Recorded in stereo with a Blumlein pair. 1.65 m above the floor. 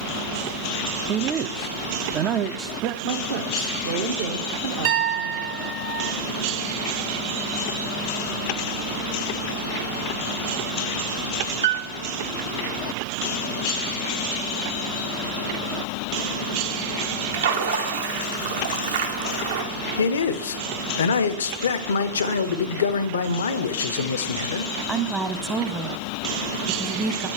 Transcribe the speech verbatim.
It is. And I expect my best. Indeed. And I expect my child to be governed by my wishes in this matter. I'm glad it's over, because we've got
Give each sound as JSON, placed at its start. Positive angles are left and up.
{"t": 1.1, "sound": "a man speaking", "azimuth_deg": -35, "distance_m": 0.6}
{"t": 3.0, "sound": "a woman speaking", "azimuth_deg": -60, "distance_m": 1.2}
{"t": 4.8, "sound": "a piano", "azimuth_deg": -45, "distance_m": 0.8}
{"t": 11.6, "sound": "a piano", "azimuth_deg": -70, "distance_m": 0.7}
{"t": 17.3, "sound": "a splash", "azimuth_deg": -65, "distance_m": 1.3}
{"t": 20.0, "sound": "a man speaking", "azimuth_deg": 65, "distance_m": 0.7}
{"t": 24.9, "sound": "a woman speaking", "azimuth_deg": -15, "distance_m": 0.9}